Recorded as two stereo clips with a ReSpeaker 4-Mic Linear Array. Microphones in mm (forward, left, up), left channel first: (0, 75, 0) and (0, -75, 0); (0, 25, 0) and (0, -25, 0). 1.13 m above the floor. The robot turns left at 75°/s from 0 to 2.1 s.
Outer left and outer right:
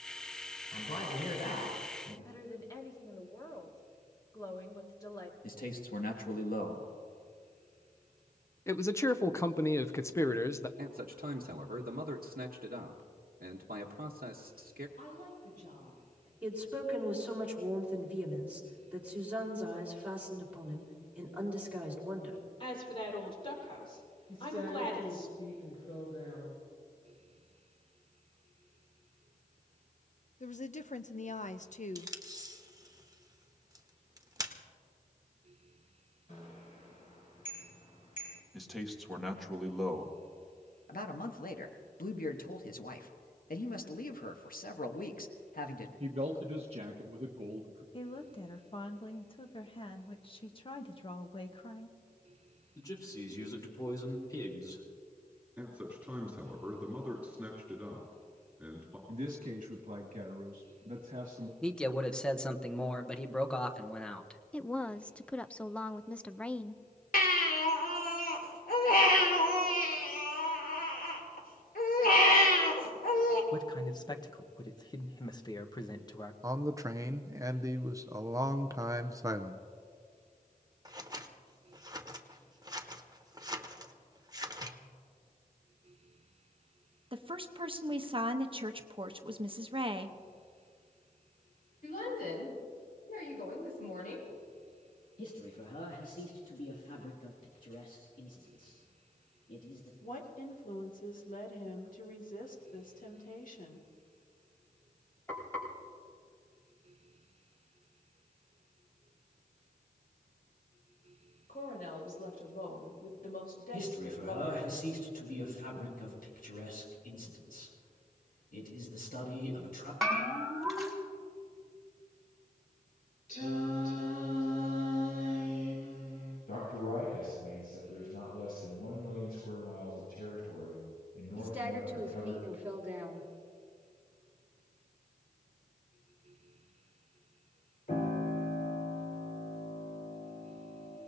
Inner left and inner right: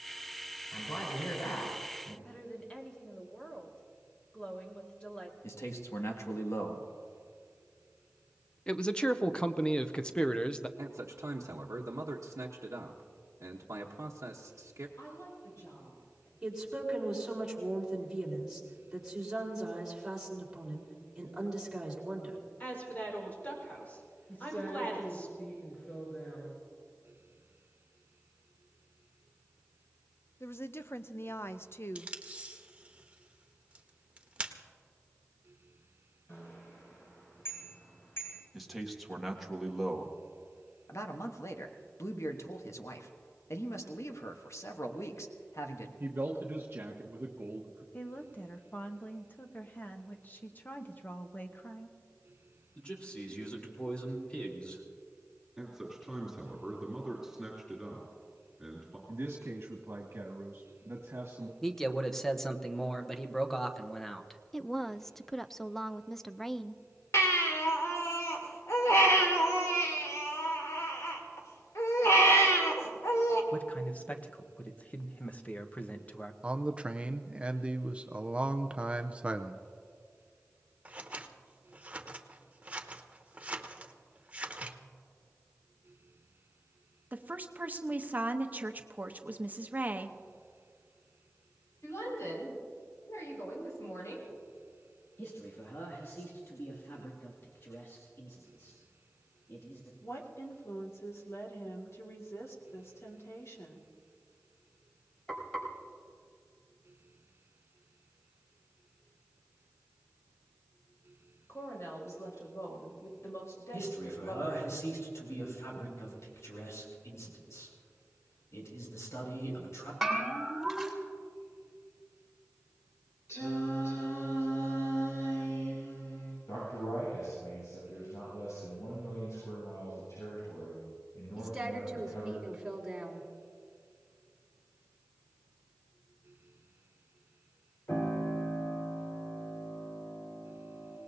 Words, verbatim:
I'm glad to hear that. Better than anything in the world, glowing with delight. His tastes were naturally low. It was a cheerful company of conspirators that. At such times, however, the mother snatched it up, and by a process scared. I love the job. He had spoken with so much warmth and vehemence that Suzanne's eyes fastened upon him in undisguised wonder. As for that old duck house, I'm glad it's... seat and fell down. There was a difference in the eyes, too. His tastes were naturally low. About a month later, Bluebeard told his wife that he must leave her for several weeks, having to... He belted his jacket with a gold... He looked at her fondly and took her hand, which she tried to draw away, crying. The gypsies use it to poison pigs. At such times, however, the mother snatched it up, and... In this case, replied Cataros, let's have some... Nitya would have said something more, but he broke off and went out. It was, to put up so long with Mister Brain. What kind of spectacle would its hidden hemisphere present to our... On the train, Andy was a long time silent. The first person we saw in the church porch was Missus Ray. To London? Where are you going this morning? History for her has ceased to be a fabric of picturesque incidents. It is the... What influences led him to resist this temptation? Coronel was left alone with the most desperate... History for her has ceased to be a fabric of picturesque incidents. It is the study of... Tra- Time. Doctor Wright estimates that there's not less than one million square miles of territory in North He staggered America to his feet and fell down.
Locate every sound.
0.7 s a man speaking: 145° left, 4.5 m; by 2.1 s 40° left, 4.5 m
2.2 s a woman speaking: 25° left (ahead or behind), 2 m
5.4 s a man speaking: 70° left (ahead or behind), 1.9 m
8.7 s a man speaking: 20° left (ahead or behind), 0.6 m
10.8 s a man speaking: 75° right (ahead or behind), 1.0 m
15.0 s a woman speaking: 70° left (ahead or behind), 7.5 m
16.4 s a woman speaking: 10° right (ahead or behind), 4 m
22.6 s a woman speaking: 35° left (ahead or behind), 4 m
24.3 s a woman speaking: 40° left (ahead or behind), 5 m
30.4 s a woman speaking: 55° left (ahead or behind), 0.6 m
31.9 s tape being pulled: 25° right (ahead or behind), 1.0 m
36.3 s a bicycle bell: 55° left (ahead or behind), 5 m
38.5 s a man speaking: centre (ahead or behind), 1.8 m
40.9 s a man speaking: 75° left (ahead or behind), 1.1 m
46.0 s a man speaking: 45° right (ahead or behind), 1.1 m
47.9 s a woman speaking: 35° left (ahead or behind), 1.2 m
52.8 s a man speaking: 25° left (ahead or behind), 4 m
55.6 s a man speaking: 10° right (ahead or behind), 3 m
59.1 s a man speaking: 55° right (ahead or behind), 1.8 m
61.6 s a man speaking: 5° left (ahead or behind), 0.9 m
64.5 s a woman speaking: 10° left (ahead or behind), 0.5 m
67.1 s a baby crying: 75° left (ahead or behind), 1.9 m
73.5 s a man speaking: 30° left (ahead or behind), 1.0 m
76.4 s a man speaking: 20° right (ahead or behind), 0.6 m
80.8 s scissors: 25° right (ahead or behind), 0.9 m
87.1 s a woman speaking: 35° right (ahead or behind), 0.9 m
91.8 s a woman speaking: 75° left (ahead or behind), 5.5 m
95.2 s a man speaking: 60° left (ahead or behind), 2.5 m
100.0 s a woman speaking: 65° left (ahead or behind), 2 m
105.3 s frying: 15° left (ahead or behind), 4.5 m
111.5 s a woman speaking: 75° left (ahead or behind), 6 m
113.7 s a man speaking: 75° left (ahead or behind), 6 m
120.0 s a bell: centre (ahead or behind), 3 m
123.3 s singing: 70° left (ahead or behind), 7 m
126.5 s a man speaking: 85° left, 8 m
131.3 s a woman speaking: 10° right (ahead or behind), 3.5 m
137.9 s a piano: 65° left (ahead or behind), 4 m